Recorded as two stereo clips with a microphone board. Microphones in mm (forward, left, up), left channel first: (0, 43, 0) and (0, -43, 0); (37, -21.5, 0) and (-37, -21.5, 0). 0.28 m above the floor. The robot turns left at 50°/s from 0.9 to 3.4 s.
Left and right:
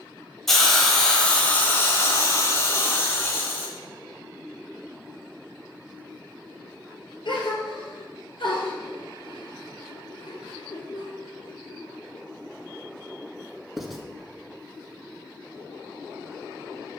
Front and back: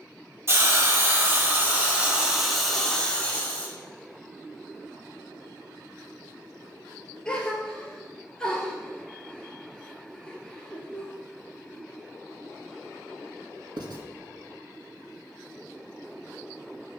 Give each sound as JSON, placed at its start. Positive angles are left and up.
{"t": 0.5, "sound": "a hiss", "azimuth_deg": 175, "distance_m": 1.1}
{"t": 7.2, "sound": "a gasp", "azimuth_deg": 80, "distance_m": 1.3}
{"t": 13.8, "sound": "writing", "azimuth_deg": 180, "distance_m": 0.6}